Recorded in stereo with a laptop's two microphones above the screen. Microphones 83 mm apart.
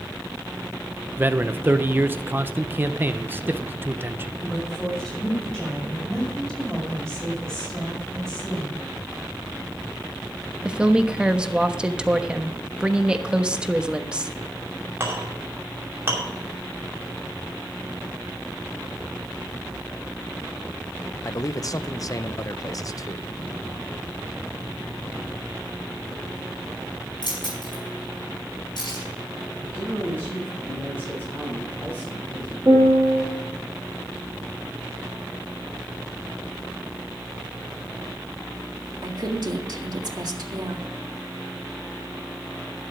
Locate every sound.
1.2 s a man speaking: 25° right (ahead or behind), 0.8 m
4.4 s a woman speaking: 5° left (ahead or behind), 5.5 m
10.7 s a woman speaking: 10° right (ahead or behind), 1.1 m
15.0 s a clink: 30° right (ahead or behind), 2.5 m
21.2 s a man speaking: 45° left (ahead or behind), 0.5 m
27.2 s keys jangling: 60° left (ahead or behind), 5.5 m
29.6 s a man speaking: 25° left (ahead or behind), 7 m
32.6 s a piano: 35° right (ahead or behind), 2 m
39.0 s a woman speaking: 55° right (ahead or behind), 1.9 m